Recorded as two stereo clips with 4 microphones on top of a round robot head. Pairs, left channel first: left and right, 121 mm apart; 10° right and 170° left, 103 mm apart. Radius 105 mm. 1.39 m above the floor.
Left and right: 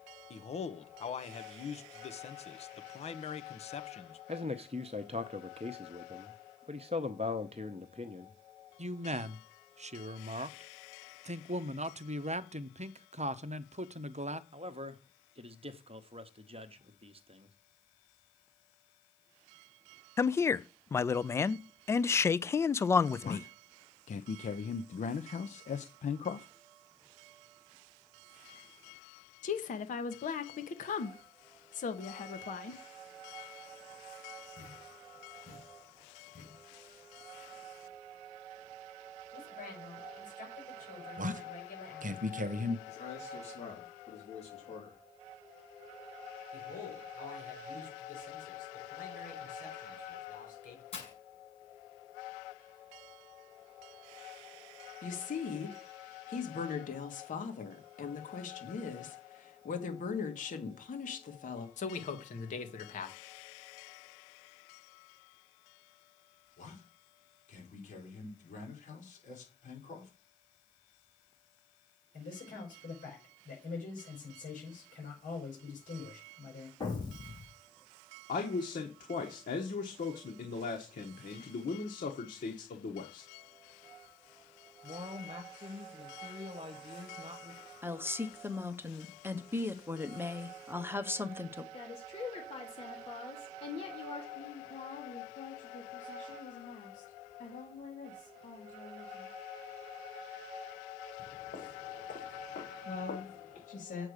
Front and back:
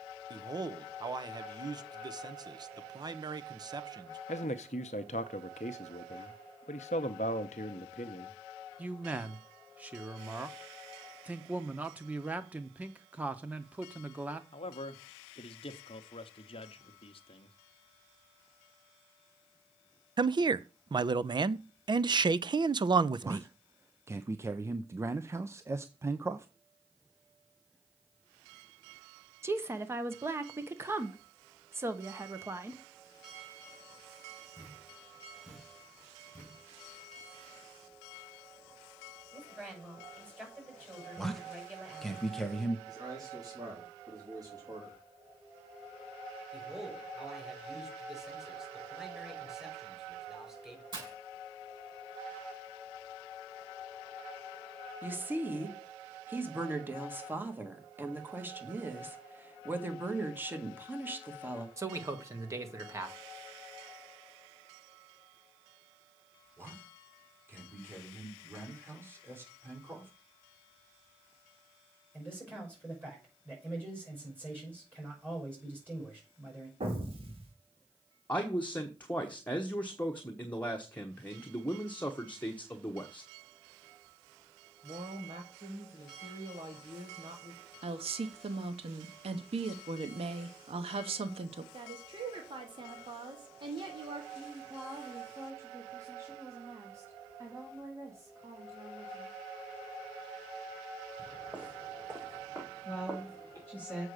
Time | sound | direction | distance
0.3 | a man speaking | 120° left | 1.0 m
4.3 | a man speaking | 40° right | 0.5 m
8.8 | a man speaking | 115° right | 0.7 m
14.5 | a man speaking | 45° right | 0.7 m
20.2 | a man speaking | 150° left | 0.5 m
23.2 | a man speaking | 105° left | 0.6 m
29.4 | a woman speaking | 105° left | 1.2 m
34.6 | a thud | 100° left | 6 m
39.3 | a woman speaking | 100° left | 6 m
41.2 | a man speaking | 95° right | 0.9 m
42.9 | a man speaking | 115° left | 3.5 m
46.5 | a man speaking | 90° left | 6 m
50.9 | breaking glass | 130° left | 6 m
55.0 | a woman speaking | 100° left | 1.7 m
61.8 | a man speaking | 110° left | 1.6 m
66.6 | a man speaking | 105° left | 5 m
72.1 | a man speaking | 100° left | 5.5 m
76.8 | an explosion | 145° left | 4 m
78.3 | a man speaking | 65° left | 1.1 m
84.8 | a woman speaking | 140° right | 1.2 m
87.8 | a woman speaking | 165° right | 0.9 m
91.7 | a woman speaking | 130° left | 2 m
94.3 | a woman speaking | 105° left | 2 m
101.2 | footsteps | 90° left | 4 m
102.8 | a woman speaking | 85° left | 3 m